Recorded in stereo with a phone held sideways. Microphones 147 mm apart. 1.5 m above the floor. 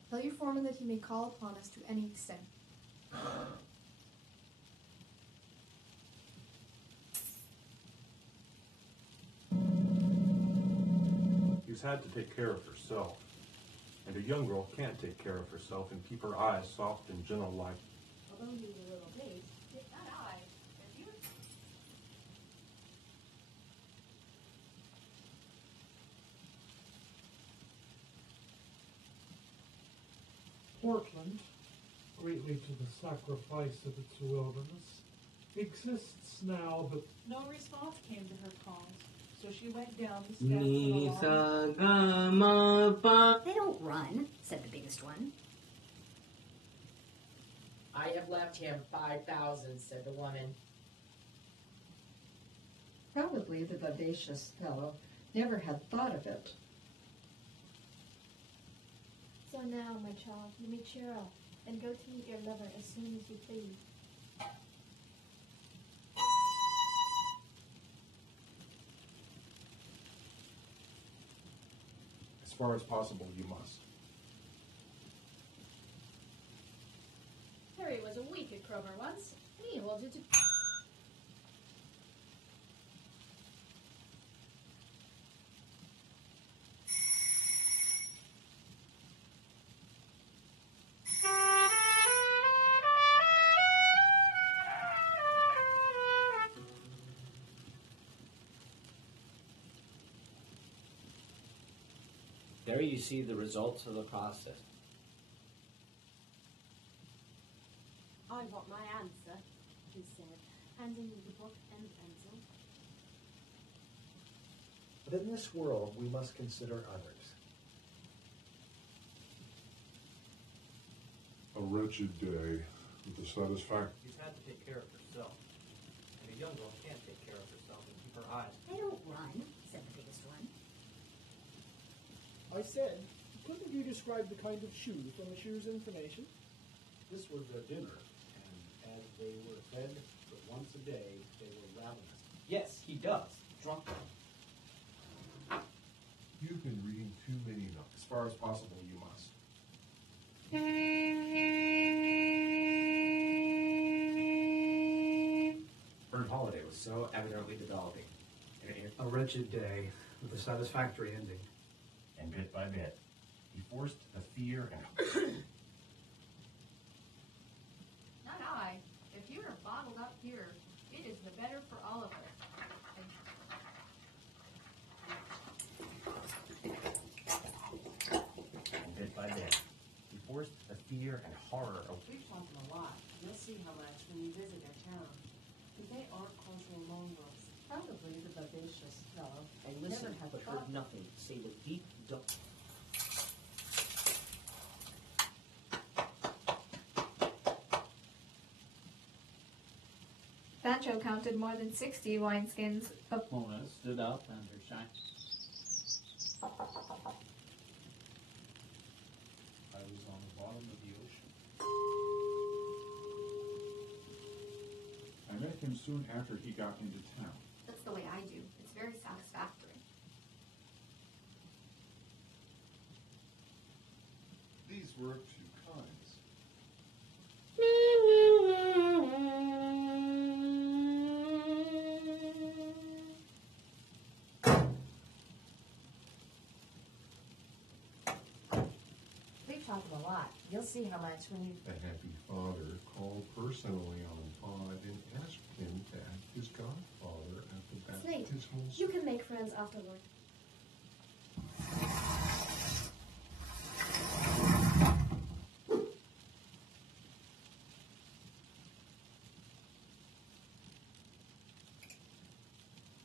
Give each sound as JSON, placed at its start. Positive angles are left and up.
{"t": 0.1, "sound": "a woman speaking", "side_deg": -25, "distance_m": 0.7}
{"t": 3.1, "sound": "breathing", "side_deg": 90, "distance_m": 1.3}
{"t": 7.1, "sound": "a dropped coin", "side_deg": 20, "distance_m": 0.8}
{"t": 9.5, "sound": "typing on a keyboard", "side_deg": 50, "distance_m": 0.6}
{"t": 11.7, "sound": "a man speaking", "side_deg": 20, "distance_m": 0.7}
{"t": 18.3, "sound": "a woman speaking", "side_deg": 75, "distance_m": 1.3}
{"t": 19.9, "sound": "a woman speaking", "side_deg": 75, "distance_m": 1.2}
{"t": 21.2, "sound": "cutlery clinking", "side_deg": 70, "distance_m": 1.5}
{"t": 30.8, "sound": "a man speaking", "side_deg": 75, "distance_m": 1.1}
{"t": 37.2, "sound": "a woman speaking", "side_deg": 35, "distance_m": 0.8}
{"t": 40.4, "sound": "singing", "side_deg": 60, "distance_m": 0.6}
{"t": 43.5, "sound": "a woman speaking", "side_deg": -5, "distance_m": 0.7}
{"t": 47.9, "sound": "a woman speaking", "side_deg": 80, "distance_m": 1.4}
{"t": 53.1, "sound": "a woman speaking", "side_deg": 65, "distance_m": 0.9}
{"t": 59.5, "sound": "a woman speaking", "side_deg": 60, "distance_m": 1.2}
{"t": 64.4, "sound": "tapping", "side_deg": 70, "distance_m": 1.9}
{"t": 66.2, "sound": "a violin", "side_deg": 45, "distance_m": 0.6}
{"t": 72.4, "sound": "a man speaking", "side_deg": 55, "distance_m": 0.7}
{"t": 77.8, "sound": "a woman speaking", "side_deg": 35, "distance_m": 1.5}
{"t": 80.3, "sound": "a bell", "side_deg": 25, "distance_m": 0.6}
{"t": 86.9, "sound": "a doorbell", "side_deg": 35, "distance_m": 1.5}
{"t": 91.2, "sound": "a trumpet", "side_deg": 65, "distance_m": 0.9}
{"t": 96.5, "sound": "a guitar", "side_deg": 60, "distance_m": 1.7}
{"t": 102.7, "sound": "a man speaking", "side_deg": -40, "distance_m": 0.5}
{"t": 108.3, "sound": "a woman speaking", "side_deg": 35, "distance_m": 1.0}
{"t": 115.1, "sound": "a man speaking", "side_deg": 65, "distance_m": 1.3}
{"t": 121.5, "sound": "a man speaking", "side_deg": -55, "distance_m": 0.7}
{"t": 124.0, "sound": "a man speaking", "side_deg": 90, "distance_m": 1.2}
{"t": 128.7, "sound": "a woman speaking", "side_deg": 70, "distance_m": 1.2}
{"t": 132.5, "sound": "a man speaking", "side_deg": 70, "distance_m": 0.6}
{"t": 137.1, "sound": "a man speaking", "side_deg": 60, "distance_m": 1.3}
{"t": 142.5, "sound": "a man speaking", "side_deg": 55, "distance_m": 1.0}
{"t": 143.9, "sound": "a drawer", "side_deg": 0, "distance_m": 1.4}
{"t": 146.4, "sound": "a man speaking", "side_deg": 50, "distance_m": 1.0}
{"t": 147.9, "sound": "a man speaking", "side_deg": 50, "distance_m": 1.5}
{"t": 150.5, "sound": "a trumpet", "side_deg": 40, "distance_m": 0.6}
{"t": 156.1, "sound": "a man speaking", "side_deg": 75, "distance_m": 1.1}
{"t": 159.0, "sound": "a man speaking", "side_deg": 65, "distance_m": 1.4}
{"t": 162.2, "sound": "a man speaking", "side_deg": 85, "distance_m": 1.7}
{"t": 165.0, "sound": "a cough", "side_deg": 20, "distance_m": 0.7}
{"t": 168.2, "sound": "a woman speaking", "side_deg": 75, "distance_m": 1.7}
{"t": 172.1, "sound": "a rattle", "side_deg": 25, "distance_m": 1.0}
{"t": 175.6, "sound": "chewing", "side_deg": -70, "distance_m": 0.7}
{"t": 178.8, "sound": "a man speaking", "side_deg": -20, "distance_m": 0.7}
{"t": 182.1, "sound": "a woman speaking", "side_deg": 50, "distance_m": 1.0}
{"t": 187.7, "sound": "a woman speaking", "side_deg": 20, "distance_m": 1.0}
{"t": 189.6, "sound": "a man speaking", "side_deg": -45, "distance_m": 0.6}
{"t": 192.3, "sound": "a crack", "side_deg": 25, "distance_m": 1.4}
{"t": 195.7, "sound": "a clap", "side_deg": 25, "distance_m": 1.4}
{"t": 200.6, "sound": "a woman speaking", "side_deg": -5, "distance_m": 0.8}
{"t": 203.3, "sound": "a man speaking", "side_deg": -30, "distance_m": 0.8}
{"t": 204.9, "sound": "a bird", "side_deg": 30, "distance_m": 1.3}
{"t": 206.4, "sound": "knocking", "side_deg": 25, "distance_m": 0.6}
{"t": 209.7, "sound": "a man speaking", "side_deg": 80, "distance_m": 1.7}
{"t": 211.6, "sound": "a clink", "side_deg": 55, "distance_m": 1.3}
{"t": 215.3, "sound": "a man speaking", "side_deg": 50, "distance_m": 0.9}
{"t": 217.7, "sound": "a woman speaking", "side_deg": 75, "distance_m": 1.5}
{"t": 224.7, "sound": "a man speaking", "side_deg": 80, "distance_m": 1.4}
{"t": 227.6, "sound": "singing", "side_deg": -55, "distance_m": 0.6}
{"t": 234.4, "sound": "a door slam", "side_deg": 20, "distance_m": 0.6}
{"t": 239.5, "sound": "a woman speaking", "side_deg": 70, "distance_m": 1.1}
{"t": 241.6, "sound": "a man speaking", "side_deg": 50, "distance_m": 1.5}
{"t": 247.9, "sound": "a woman speaking", "side_deg": -65, "distance_m": 0.7}
{"t": 251.4, "sound": "a sliding door", "side_deg": -80, "distance_m": 0.9}
{"t": 255.7, "sound": "a whoosh", "side_deg": -25, "distance_m": 0.5}
{"t": 261.8, "sound": "a finger snap", "side_deg": 65, "distance_m": 1.2}